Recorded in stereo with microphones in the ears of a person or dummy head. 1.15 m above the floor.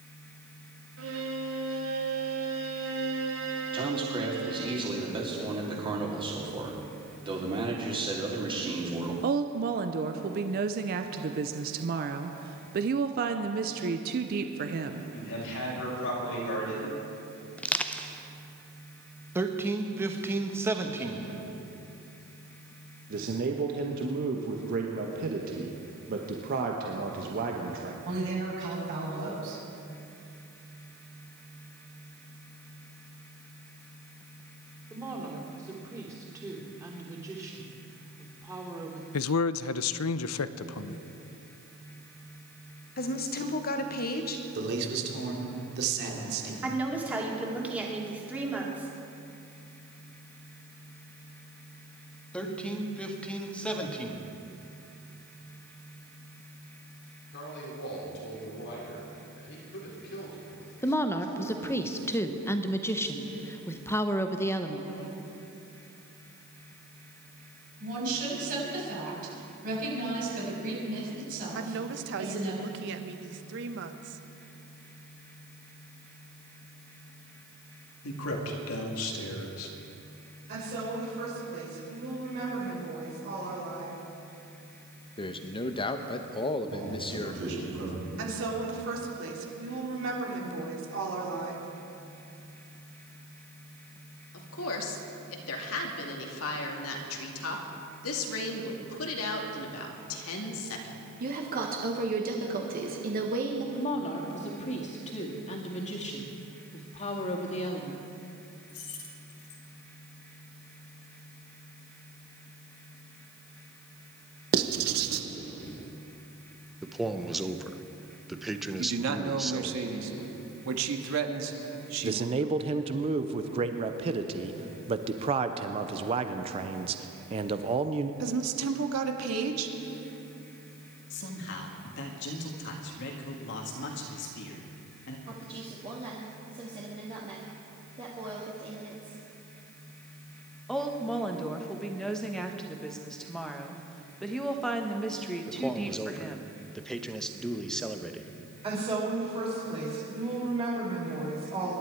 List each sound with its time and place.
1.0 s a violin: 75° right (ahead or behind), 2.5 m
3.7 s a man speaking: 30° right (ahead or behind), 2.5 m
9.2 s a woman speaking: 45° right (ahead or behind), 0.7 m
15.1 s a man speaking: 65° left (ahead or behind), 6 m
17.6 s crushing: 5° left (ahead or behind), 0.6 m
19.4 s a man speaking: 15° right (ahead or behind), 1.3 m
23.1 s a man speaking: 50° right (ahead or behind), 1.2 m
28.1 s a man speaking: 65° right (ahead or behind), 7.5 m
34.9 s a woman speaking: 15° right (ahead or behind), 3 m
39.1 s a man speaking: 80° left, 0.6 m
43.0 s a woman speaking: 50° left (ahead or behind), 1.2 m
44.5 s a man speaking: 60° right (ahead or behind), 3 m
46.6 s a woman speaking: 10° right (ahead or behind), 2.5 m
52.3 s a man speaking: 5° left (ahead or behind), 1.6 m
57.3 s a man speaking: 60° left (ahead or behind), 4.5 m
60.8 s a woman speaking: 15° left (ahead or behind), 0.8 m
67.8 s a woman speaking: 45° right (ahead or behind), 6.5 m
71.5 s a woman speaking: 65° right (ahead or behind), 1.1 m
78.0 s a man speaking: 80° left, 2.5 m
80.5 s a woman speaking: 55° right (ahead or behind), 5.5 m
85.2 s a man speaking: 25° left (ahead or behind), 0.8 m
86.7 s a man speaking: 65° right (ahead or behind), 6.5 m
88.2 s a woman speaking: 75° right (ahead or behind), 3.5 m
94.3 s a woman speaking: 75° left (ahead or behind), 2.5 m
101.2 s a woman speaking: 45° right (ahead or behind), 1.5 m
103.7 s a woman speaking: 35° left (ahead or behind), 2 m
108.7 s keys jangling: 75° left (ahead or behind), 1.6 m
114.5 s writing: 55° right (ahead or behind), 1.3 m
116.8 s a man speaking: centre (ahead or behind), 0.8 m
118.8 s a man speaking: 80° right, 1.6 m
122.0 s a man speaking: 30° right (ahead or behind), 0.8 m
128.2 s a woman speaking: 85° right, 1.6 m
131.1 s a man speaking: 60° left (ahead or behind), 1.7 m
135.3 s a woman speaking: 30° right (ahead or behind), 1.9 m
140.7 s a woman speaking: centre (ahead or behind), 1.3 m
145.5 s a man speaking: 5° left (ahead or behind), 0.9 m
148.6 s a woman speaking: 30° right (ahead or behind), 4 m